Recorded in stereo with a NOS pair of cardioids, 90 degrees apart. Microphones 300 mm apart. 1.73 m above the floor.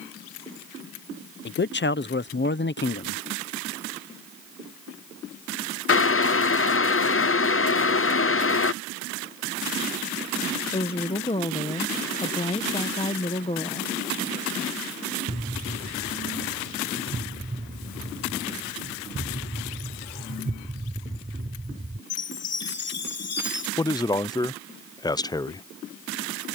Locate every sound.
1.4 s a man speaking: 35° left
5.9 s boiling: 50° left
10.7 s a woman speaking: 20° left
15.3 s an explosion: 20° right
22.1 s a chime: 40° left
23.8 s a man speaking: 15° left